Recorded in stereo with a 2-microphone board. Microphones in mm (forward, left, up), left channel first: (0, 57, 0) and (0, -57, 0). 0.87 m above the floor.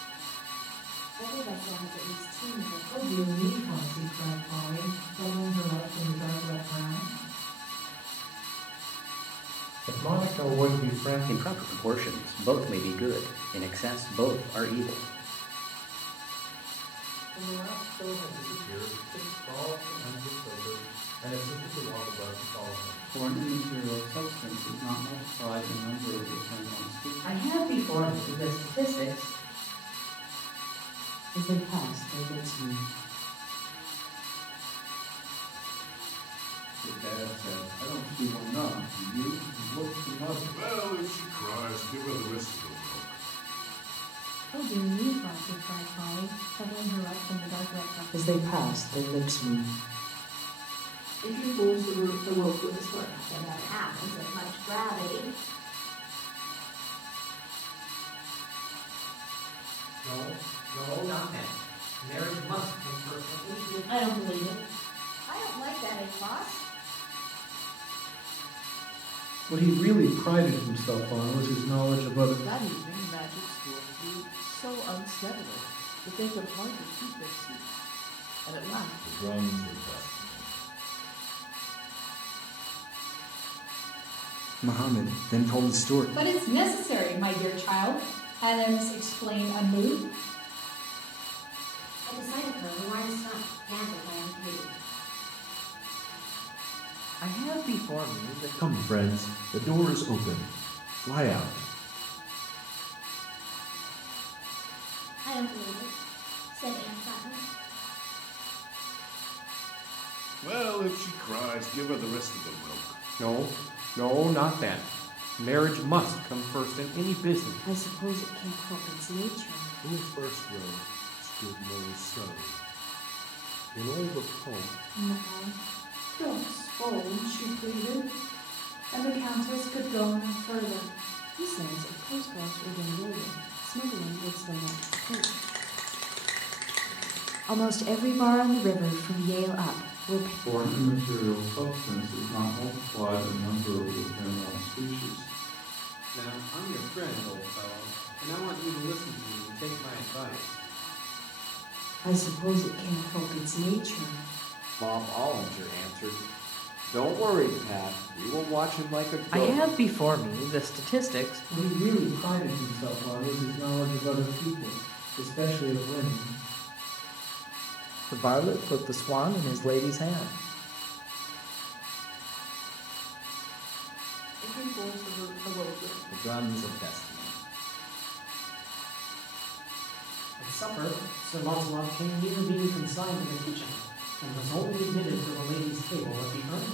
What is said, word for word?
Every vessel has at least two minutes. Oh, the unique policy flag falling, following her life in the dark wet ground. If Monica were to be frank in proper proportions, both may be good. In excess, both are evil. When the last stone had disappeared, Six crawled from under the silver and assisted to walk above to follow him. For an immaterial substance is not multiplied in number of depend on speech. I have before me the statistics. As they pass, they get to me. The dad said, I don't see one now. You look to mother. Well, if she cries, give her the rest of the milk. Oh, dear me, Foxy, cried Polly, cuddling her up from the dark wet cup. As they passed, their lips moved. If you force the roof, the wolf would sort of and that happens with much gravity. No, no, not that. Marriage must come first. I don't believe it. I don't like that, eh, boss? What he really prided himself on was his knowledge of other... That evening, magic schools grew so unsteadily that they could hardly keep their seats. And at last... The drums were playing. Muhammad then told the story. But it's necessary, my dear child, Adams explained unmoved. At the sight of her, the wine stopped, dazzled by her beauty. I have before me the... Come, friends, the door is open. Fly out. I don't believe it, said Aunt Button. Well, if she cries, give her the rest of the milk. No, no, not that. Marriage must come first in any business. I suppose it can't help its nature. In the first row stood Mary Sally. In all the pomp... No, don't scold, she pleaded. And the Countess could go no further. He says if postcards were being loaded, smuggling would still not escape. Almost every bar on the river from Yale up will pay. For an immaterial substance is not multiplied in number within all species. Now, I'm your friend, old fellow, and I want you to listen to me and take my advice. I suppose it can't help its nature. Mom Ollinger answered, Don't worry, Pat. We will watch him like a goat. I have before me the statistics. What he really prided himself on was his knowledge of other people, especially of women. The varlet put the swan in his lady's hand. The drums of destiny. At supper, Sir Lancelot came near being consigned to the kitchen, and was only admitted to the ladies' table at the early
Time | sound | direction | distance
1.2 | a woman speaking | 40° left (ahead or behind) | 2 m
2.9 | a woman speaking | 10° right (ahead or behind) | 2.5 m
9.9 | a man speaking | 45° right (ahead or behind) | 1.0 m
11.3 | a man speaking | 20° right (ahead or behind) | 0.7 m
17.4 | a man speaking | 15° right (ahead or behind) | 3.5 m
23.1 | a man speaking | 5° right (ahead or behind) | 1.0 m
27.2 | a man speaking | 35° left (ahead or behind) | 3.5 m
31.3 | a woman speaking | 30° left (ahead or behind) | 3 m
36.8 | a man speaking | 5° left (ahead or behind) | 4 m
40.5 | a man speaking | 10° right (ahead or behind) | 2 m
44.5 | a woman speaking | 15° left (ahead or behind) | 1.1 m
48.1 | a woman speaking | 25° right (ahead or behind) | 1.0 m
51.2 | a woman speaking | 65° left (ahead or behind) | 2.0 m
53.0 | a woman speaking | 10° right (ahead or behind) | 2.5 m
60.0 | a man speaking | 15° right (ahead or behind) | 3 m
63.9 | a woman speaking | 70° left (ahead or behind) | 1.6 m
65.3 | a woman speaking | 30° left (ahead or behind) | 1.4 m
69.5 | a man speaking | 10° left (ahead or behind) | 1.3 m
72.5 | a woman speaking | 40° left (ahead or behind) | 0.9 m
79.0 | a man speaking | 20° left (ahead or behind) | 4 m
84.6 | a man speaking | 25° left (ahead or behind) | 0.6 m
86.2 | a woman speaking | 50° left (ahead or behind) | 1.4 m
92.0 | a woman speaking | 35° left (ahead or behind) | 3.5 m
97.2 | a man speaking | 15° left (ahead or behind) | 0.7 m
98.6 | a man speaking | 25° left (ahead or behind) | 0.6 m
105.2 | a woman speaking | 10° right (ahead or behind) | 1.2 m
110.4 | a man speaking | 10° right (ahead or behind) | 0.7 m
113.2 | a man speaking | 20° right (ahead or behind) | 0.6 m
117.7 | a woman speaking | 30° left (ahead or behind) | 0.9 m
119.8 | a man speaking | 30° left (ahead or behind) | 0.7 m
125.0 | a woman speaking | 45° left (ahead or behind) | 2 m
131.4 | a woman speaking | 40° right (ahead or behind) | 0.9 m
134.7 | a finger snap | 45° left (ahead or behind) | 0.8 m
137.5 | a woman speaking | 5° left (ahead or behind) | 0.7 m
140.4 | a man speaking | 15° left (ahead or behind) | 2.5 m
146.1 | a man speaking | 25° left (ahead or behind) | 2.0 m
152.0 | a woman speaking | 35° left (ahead or behind) | 1.6 m
154.8 | a man speaking | 35° right (ahead or behind) | 0.8 m
159.3 | a man speaking | centre (ahead or behind) | 0.5 m
161.5 | a man speaking | 45° left (ahead or behind) | 1.8 m
168.1 | a man speaking | 35° left (ahead or behind) | 0.5 m
174.4 | a woman speaking | 5° right (ahead or behind) | 1.4 m
176.1 | a man speaking | 30° left (ahead or behind) | 0.7 m
180.4 | a man speaking | 15° left (ahead or behind) | 2 m